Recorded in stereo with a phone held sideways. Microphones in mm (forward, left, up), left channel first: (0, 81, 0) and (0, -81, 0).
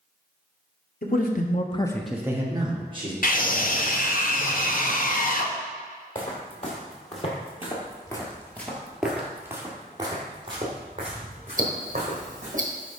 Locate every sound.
1.0 s a man speaking: 60° left (ahead or behind), 1.1 m; by 3.1 s 35° right (ahead or behind), 1.6 m
3.2 s a scream: 60° left (ahead or behind), 0.9 m
6.2 s footsteps: 55° left (ahead or behind), 2.5 m; by 12.6 s 45° right (ahead or behind), 3.5 m
11.6 s ticking: 55° right (ahead or behind), 1.0 m